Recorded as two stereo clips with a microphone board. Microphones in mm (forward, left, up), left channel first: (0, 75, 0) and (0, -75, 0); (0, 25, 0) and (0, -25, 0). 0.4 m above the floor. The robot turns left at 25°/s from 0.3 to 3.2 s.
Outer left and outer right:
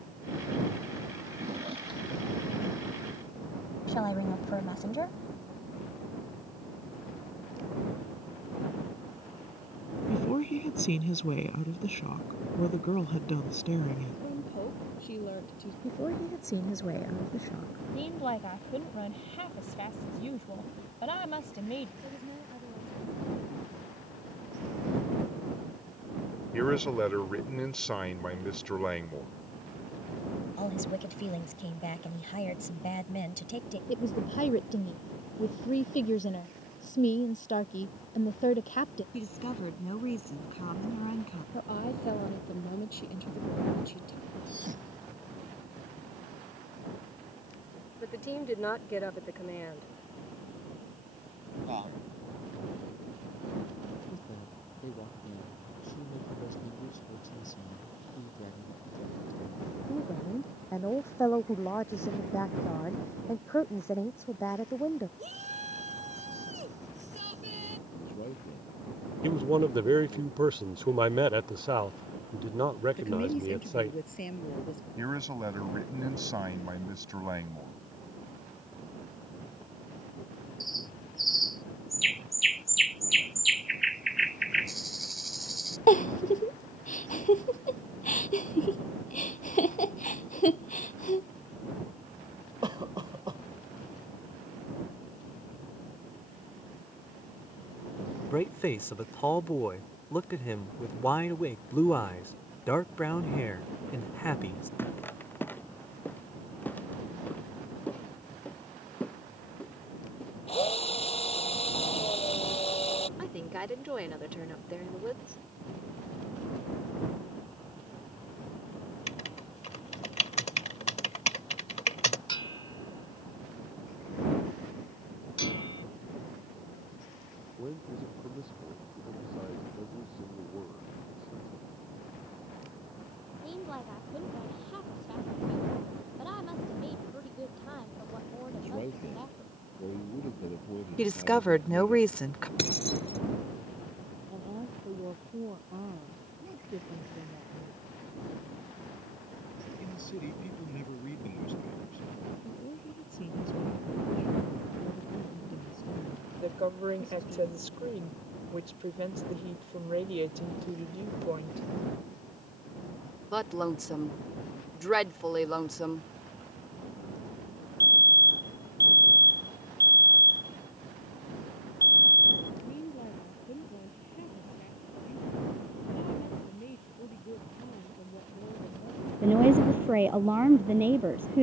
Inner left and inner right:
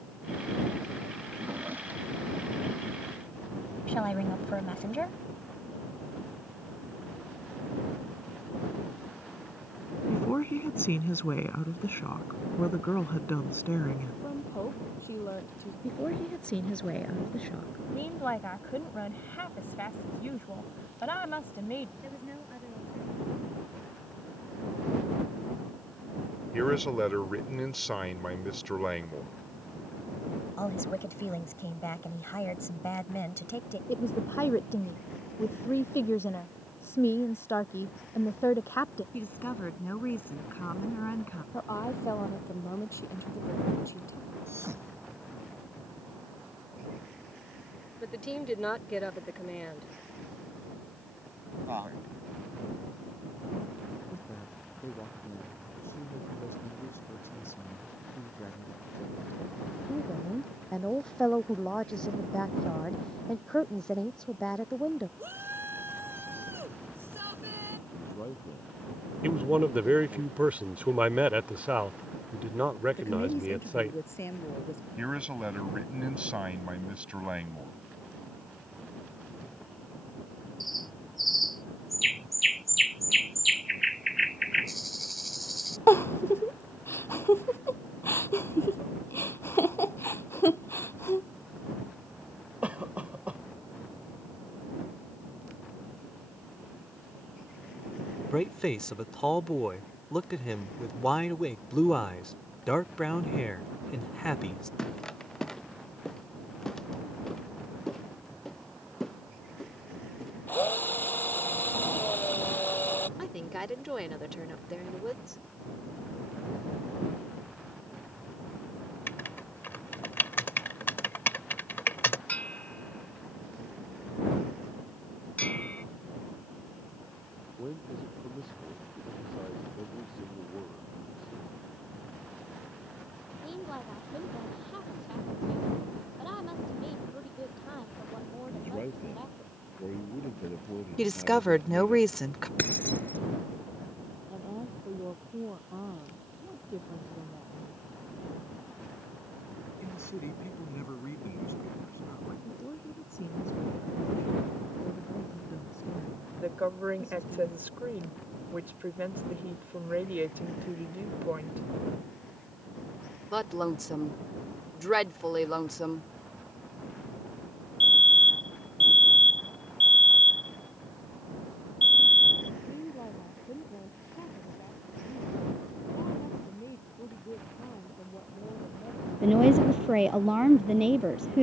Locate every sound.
1.3 s a drawer: 50° right (ahead or behind); by 2.8 s 15° right (ahead or behind)
3.9 s a woman speaking: 25° left (ahead or behind)
10.1 s a woman speaking: 50° left (ahead or behind)
14.2 s a woman speaking: 70° left (ahead or behind)
15.8 s a woman speaking: 20° left (ahead or behind)
17.9 s a woman speaking: 45° left (ahead or behind)
22.0 s a woman speaking: 35° right (ahead or behind)
26.5 s a man speaking: 5° left (ahead or behind)
30.6 s a woman speaking: 60° left (ahead or behind)
33.9 s a woman speaking: 60° left (ahead or behind)
39.1 s a woman speaking: 45° left (ahead or behind)
41.5 s a woman speaking: 85° left
44.5 s a thud: 60° right (ahead or behind)
48.0 s a woman speaking: 15° left (ahead or behind)
51.7 s a man speaking: 55° right (ahead or behind)
54.1 s a man speaking: 55° left (ahead or behind)
59.9 s a woman speaking: 15° left (ahead or behind)
65.2 s a shout: 50° right (ahead or behind)
67.9 s a man speaking: 75° left (ahead or behind)
69.2 s a man speaking: 30° right (ahead or behind)
73.0 s a woman speaking: 65° left (ahead or behind)
75.0 s a man speaking: 25° right (ahead or behind)
80.6 s a bird: centre (ahead or behind)
85.9 s a giggle: 60° left (ahead or behind)
92.6 s a cough: 30° right (ahead or behind)
98.3 s a man speaking: 15° left (ahead or behind)
104.8 s footsteps: 15° left (ahead or behind); by 110.3 s 10° left (ahead or behind)
110.5 s a drill: 45° left (ahead or behind)
113.2 s a woman speaking: 10° right (ahead or behind)
119.1 s writing: 45° left (ahead or behind)
122.3 s a bell: 35° left (ahead or behind)
127.6 s a man speaking: 5° right (ahead or behind)
133.4 s a woman speaking: centre (ahead or behind)
138.4 s a man speaking: 45° left (ahead or behind)
141.0 s a woman speaking: 10° left (ahead or behind)
142.6 s keys jangling: 40° left (ahead or behind)
144.3 s a woman speaking: 35° right (ahead or behind)
149.8 s a man speaking: 65° left (ahead or behind)
152.4 s a woman speaking: 65° left (ahead or behind)
156.4 s a woman speaking: 40° right (ahead or behind)
163.3 s a woman speaking: centre (ahead or behind)
167.8 s a fire alarm: 20° left (ahead or behind)
172.7 s a woman speaking: 80° left
179.2 s a woman speaking: 15° right (ahead or behind)